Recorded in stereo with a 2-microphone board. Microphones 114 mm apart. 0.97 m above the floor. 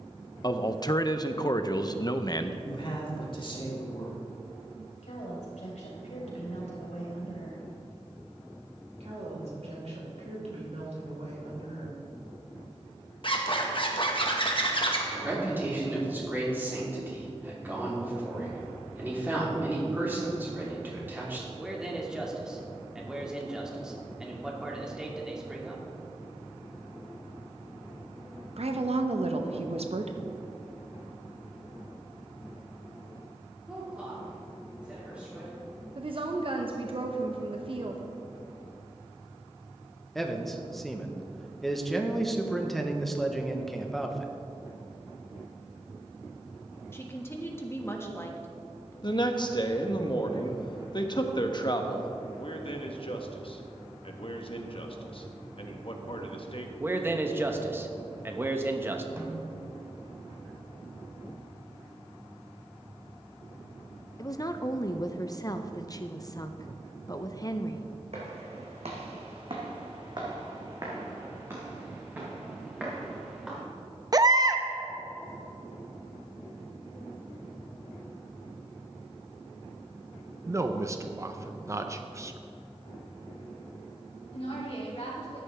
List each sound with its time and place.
0.4 s a man speaking: 35° left (ahead or behind), 0.6 m
2.6 s a man speaking: 45° left (ahead or behind), 2.5 m
5.0 s a woman speaking: 85° left, 4 m
9.0 s a woman speaking: 70° right (ahead or behind), 4 m
13.2 s a zipper: 50° left (ahead or behind), 1.4 m
15.1 s a man speaking: 20° right (ahead or behind), 3 m
21.6 s a man speaking: 5° right (ahead or behind), 2 m
28.6 s a woman speaking: 60° right (ahead or behind), 0.9 m
33.7 s a woman speaking: 10° right (ahead or behind), 3 m
36.0 s a woman speaking: 50° right (ahead or behind), 0.8 m
40.1 s a man speaking: centre (ahead or behind), 0.9 m
46.9 s a woman speaking: 20° left (ahead or behind), 1.3 m
49.0 s a man speaking: 40° left (ahead or behind), 1.0 m
52.4 s a man speaking: 50° left (ahead or behind), 1.2 m
56.8 s a man speaking: 20° right (ahead or behind), 1.0 m
59.2 s a snare drum: 25° right (ahead or behind), 2.0 m
64.2 s a woman speaking: 35° left (ahead or behind), 0.5 m
68.1 s footsteps: 65° right (ahead or behind), 2.5 m; by 73.6 s 5° right (ahead or behind), 5 m
74.1 s a baby crying: 35° right (ahead or behind), 0.6 m
80.5 s a man speaking: 25° right (ahead or behind), 0.5 m
84.3 s a woman speaking: 55° left (ahead or behind), 2.5 m